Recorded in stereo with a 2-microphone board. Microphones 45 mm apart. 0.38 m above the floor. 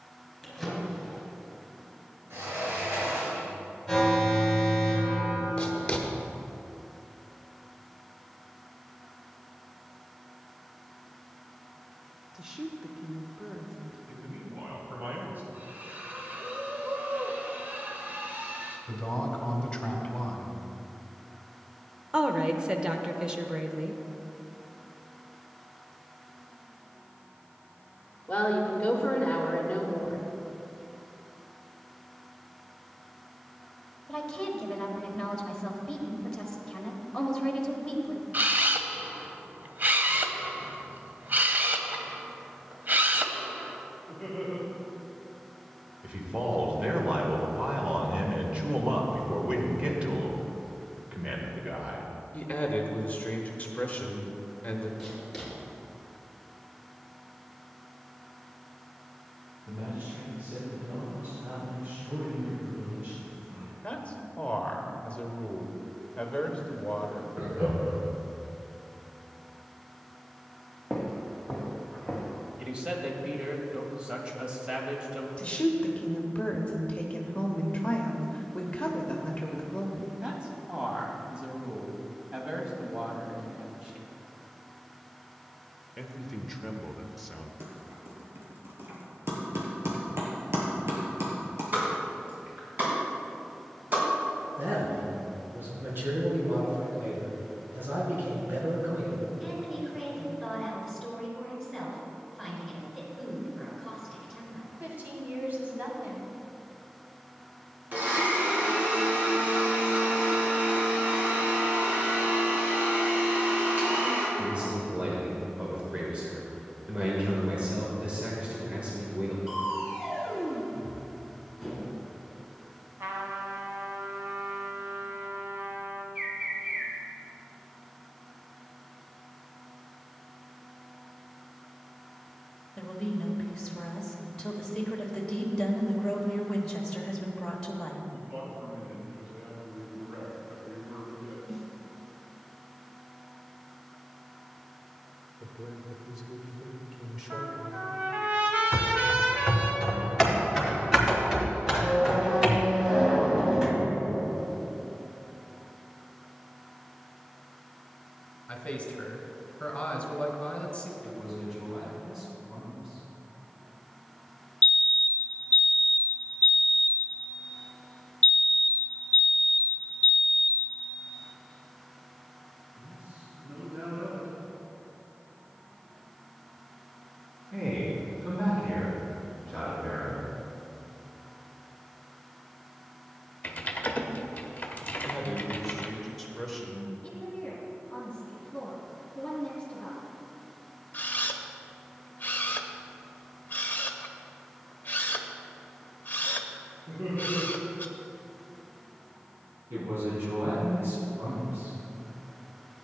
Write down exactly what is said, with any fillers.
To shoot the king of birds. Give me one for my own sake. The dog on the trapped line. All right, said Doctor Fisher bravely. Well, you can go for an hour and no more. But I can't give it up and acknowledge myself beaten, protested Kenneth, almost ready to weep with... If he falls, they're liable to pile on him and chew him up before we can get to him, commanded the guide. He added with a strange expression, and the... The magistrate said the dog must have an extraordinary relation. Cats are, as a rule, averse to water. It is said that Peter took such a savage delight to shoot the king of birds and take him home in triumph, would cover the hunter with glory. Cats are, as a rule, averse to water and bloodshed. Everything trembled at the sound. That was materially modified later, as I became better acquainted. Anthony Craven thought out the story for himself, finding it a fit food for a caustic temper. Fifteen years is nothing. Didn't speak lightly, but with great reserve. In my encounter myself, the sacristan asked me to wait a little. There will be no peace for us until the secret of the deed done in the grove near Winchester has been brought to light. But for me, it was absolutely correct, every word of it. The plan that was good for the king shall I faced her. Her eyes were like violet sea. It was a joy. Yes, it was. No doubt of it. Hey, come back here, shouted the Baron. He added with a strange expression. In the rear, on the second floor, the one next above. It was a joy. Yes, it was.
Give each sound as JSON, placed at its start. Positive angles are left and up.
{"t": 0.4, "sound": "a drawer", "side_deg": 0, "distance_m": 4.0}
{"t": 2.3, "sound": "a sliding door", "side_deg": -75, "distance_m": 3.5}
{"t": 3.9, "sound": "an alarm", "side_deg": 0, "distance_m": 2.5}
{"t": 5.6, "sound": "writing", "side_deg": 30, "distance_m": 1.2}
{"t": 12.3, "sound": "a woman speaking", "side_deg": -15, "distance_m": 0.8}
{"t": 14.1, "sound": "a man speaking", "side_deg": -50, "distance_m": 2.5}
{"t": 15.5, "sound": "a splash", "side_deg": -45, "distance_m": 1.4}
{"t": 18.9, "sound": "a man speaking", "side_deg": 20, "distance_m": 1.8}
{"t": 22.1, "sound": "a woman speaking", "side_deg": -20, "distance_m": 0.8}
{"t": 28.3, "sound": "a woman speaking", "side_deg": 20, "distance_m": 1.2}
{"t": 34.1, "sound": "a woman speaking", "side_deg": 15, "distance_m": 1.5}
{"t": 38.3, "sound": "a camera shutter", "side_deg": -45, "distance_m": 0.7}
{"t": 44.1, "sound": "laughter", "side_deg": 0, "distance_m": 2.5}
{"t": 46.0, "sound": "a man speaking", "side_deg": -25, "distance_m": 1.7}
{"t": 52.3, "sound": "a man speaking", "side_deg": 35, "distance_m": 1.0}
{"t": 55.0, "sound": "writing", "side_deg": 0, "distance_m": 4.0}
{"t": 59.7, "sound": "a man speaking", "side_deg": -55, "distance_m": 2.5}
{"t": 63.8, "sound": "a man speaking", "side_deg": 30, "distance_m": 1.2}
{"t": 67.4, "sound": "laughter", "side_deg": -60, "distance_m": 2.5}
{"t": 70.9, "sound": "footsteps", "side_deg": 0, "distance_m": 1.5}
{"t": 72.6, "sound": "a man speaking", "side_deg": -20, "distance_m": 1.7}
{"t": 75.4, "sound": "a woman speaking", "side_deg": 30, "distance_m": 1.0}
{"t": 80.2, "sound": "a man speaking", "side_deg": -20, "distance_m": 1.9}
{"t": 86.0, "sound": "a man speaking", "side_deg": 0, "distance_m": 0.8}
{"t": 87.6, "sound": "typing on a keyboard", "side_deg": -70, "distance_m": 2.5}
{"t": 91.7, "sound": "a pop", "side_deg": -40, "distance_m": 3.5}
{"t": 94.6, "sound": "a man speaking", "side_deg": -55, "distance_m": 4.5}
{"t": 99.4, "sound": "a woman speaking", "side_deg": -10, "distance_m": 4.0}
{"t": 104.8, "sound": "a woman speaking", "side_deg": -40, "distance_m": 2.0}
{"t": 107.9, "sound": "a blender", "side_deg": -45, "distance_m": 3.5}
{"t": 114.4, "sound": "a man speaking", "side_deg": -30, "distance_m": 1.6}
{"t": 119.5, "sound": "crushing", "side_deg": -10, "distance_m": 2.0}
{"t": 123.0, "sound": "a trumpet", "side_deg": -65, "distance_m": 1.3}
{"t": 126.2, "sound": "a bird", "side_deg": -10, "distance_m": 2.5}
{"t": 132.8, "sound": "a woman speaking", "side_deg": 15, "distance_m": 1.3}
{"t": 138.1, "sound": "a man speaking", "side_deg": -40, "distance_m": 4.0}
{"t": 141.5, "sound": "a snare drum", "side_deg": 0, "distance_m": 1.2}
{"t": 145.4, "sound": "a man speaking", "side_deg": -5, "distance_m": 1.4}
{"t": 147.3, "sound": "a trumpet", "side_deg": -40, "distance_m": 1.6}
{"t": 148.7, "sound": "running footsteps", "side_deg": 25, "distance_m": 3.0}
{"t": 151.8, "sound": "a squeak", "side_deg": -15, "distance_m": 1.6}
{"t": 158.5, "sound": "a man speaking", "side_deg": 30, "distance_m": 1.7}
{"t": 161.0, "sound": "a man speaking", "side_deg": -5, "distance_m": 3.5}
{"t": 164.6, "sound": "a fire alarm", "side_deg": 25, "distance_m": 2.0}
{"t": 172.8, "sound": "a man speaking", "side_deg": -40, "distance_m": 3.5}
{"t": 177.5, "sound": "a man speaking", "side_deg": -20, "distance_m": 3.0}
{"t": 183.4, "sound": "typing on a keyboard", "side_deg": 40, "distance_m": 0.9}
{"t": 184.9, "sound": "a man speaking", "side_deg": 5, "distance_m": 1.6}
{"t": 187.0, "sound": "a woman speaking", "side_deg": 25, "distance_m": 2.5}
{"t": 190.9, "sound": "a camera shutter", "side_deg": 45, "distance_m": 0.7}
{"t": 196.9, "sound": "laughter", "side_deg": -50, "distance_m": 4.0}
{"t": 199.7, "sound": "a man speaking", "side_deg": -75, "distance_m": 4.0}